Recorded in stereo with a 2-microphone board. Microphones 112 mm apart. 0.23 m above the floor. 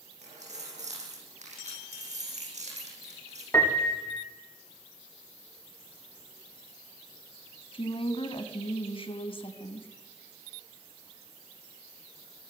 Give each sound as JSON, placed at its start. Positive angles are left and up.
{"t": 0.2, "sound": "keys jangling", "side_deg": -80, "distance_m": 7.5}
{"t": 3.5, "sound": "a piano", "side_deg": 20, "distance_m": 4.5}
{"t": 7.7, "sound": "a woman speaking", "side_deg": 50, "distance_m": 2.5}